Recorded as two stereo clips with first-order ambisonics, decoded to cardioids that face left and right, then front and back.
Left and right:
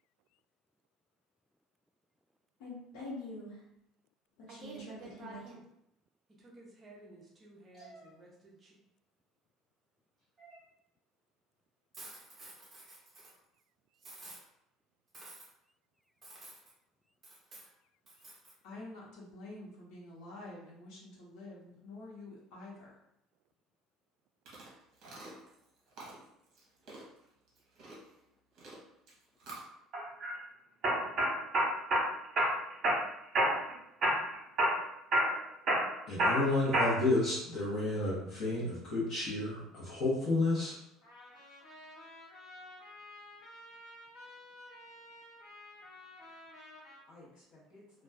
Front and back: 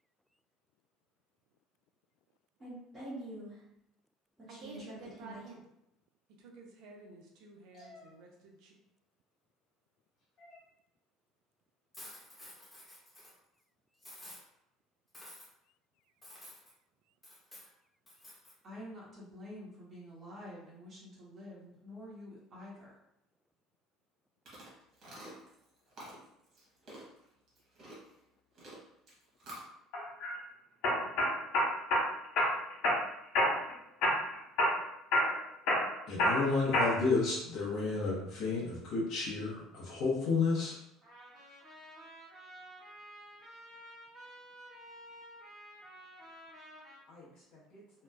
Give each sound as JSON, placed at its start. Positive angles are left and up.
{"t": 2.6, "sound": "a woman speaking", "azimuth_deg": 105, "distance_m": 0.8}
{"t": 4.5, "sound": "a woman speaking", "azimuth_deg": -145, "distance_m": 0.5}
{"t": 6.3, "sound": "a woman speaking", "azimuth_deg": -165, "distance_m": 0.6}
{"t": 7.7, "sound": "a cat meowing", "azimuth_deg": -20, "distance_m": 1.3}
{"t": 11.9, "sound": "cutlery clinking", "azimuth_deg": -70, "distance_m": 0.6}
{"t": 18.6, "sound": "a woman speaking", "azimuth_deg": 115, "distance_m": 0.8}
{"t": 24.4, "sound": "chewing", "azimuth_deg": -130, "distance_m": 0.8}
{"t": 29.9, "sound": "hammering", "azimuth_deg": -30, "distance_m": 1.0}
{"t": 36.1, "sound": "a man speaking", "azimuth_deg": 40, "distance_m": 0.8}
{"t": 41.0, "sound": "a trumpet", "azimuth_deg": 120, "distance_m": 1.2}
{"t": 47.1, "sound": "a woman speaking", "azimuth_deg": 45, "distance_m": 0.9}